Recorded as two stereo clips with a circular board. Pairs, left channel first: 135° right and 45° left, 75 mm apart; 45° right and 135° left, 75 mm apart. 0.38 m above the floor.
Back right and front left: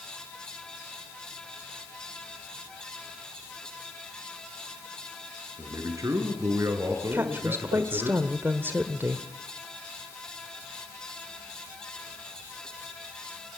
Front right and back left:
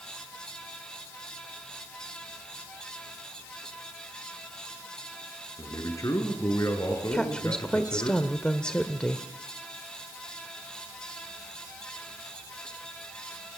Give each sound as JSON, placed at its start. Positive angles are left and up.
{"t": 5.6, "sound": "a man speaking", "azimuth_deg": 0, "distance_m": 6.0}
{"t": 7.1, "sound": "a woman speaking", "azimuth_deg": 20, "distance_m": 1.3}